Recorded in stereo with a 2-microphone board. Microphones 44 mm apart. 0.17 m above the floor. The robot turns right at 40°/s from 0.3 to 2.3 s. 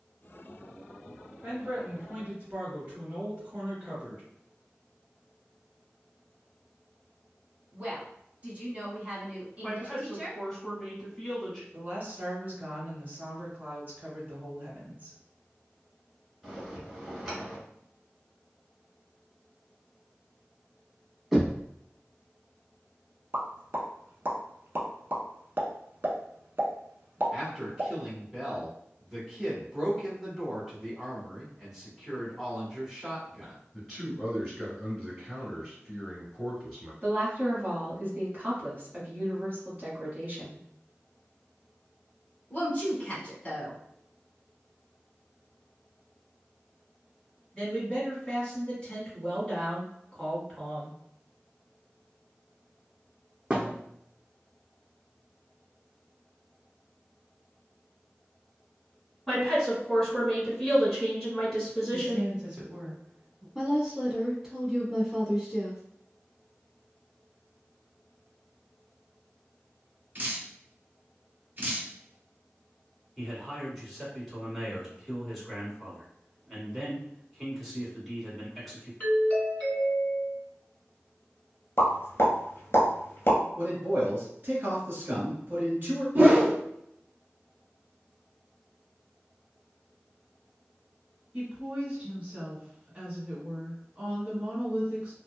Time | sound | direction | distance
1.4 | a man speaking | 75° right | 1.7 m
7.7 | a woman speaking | 30° right (ahead or behind) | 1.5 m
9.6 | a woman speaking | 10° left (ahead or behind) | 1.2 m
11.7 | a woman speaking | 40° right (ahead or behind) | 1.5 m
16.4 | a bell | 10° right (ahead or behind) | 1.3 m
21.3 | knocking | 10° right (ahead or behind) | 0.9 m
23.3 | a pop | 50° right (ahead or behind) | 0.6 m
27.3 | a man speaking | 10° right (ahead or behind) | 1.3 m
33.7 | a man speaking | 5° left (ahead or behind) | 1.1 m
37.0 | a woman speaking | 40° right (ahead or behind) | 1.4 m
42.5 | a woman speaking | 30° left (ahead or behind) | 1.1 m
47.5 | a man speaking | 15° left (ahead or behind) | 1.5 m
53.5 | a thud | 20° right (ahead or behind) | 0.7 m
59.3 | a woman speaking | centre (ahead or behind) | 2.0 m
61.9 | a woman speaking | 25° right (ahead or behind) | 1.2 m
63.5 | a woman speaking | 10° right (ahead or behind) | 1.3 m
70.2 | dripping | 40° right (ahead or behind) | 1.5 m
73.2 | a man speaking | centre (ahead or behind) | 1.3 m
79.0 | a doorbell | 25° left (ahead or behind) | 1.8 m
81.8 | a pop | 60° left (ahead or behind) | 0.8 m
83.5 | a man speaking | 40° right (ahead or behind) | 1.3 m
86.2 | a whoosh | 40° right (ahead or behind) | 0.9 m
91.3 | a woman speaking | 25° right (ahead or behind) | 1.5 m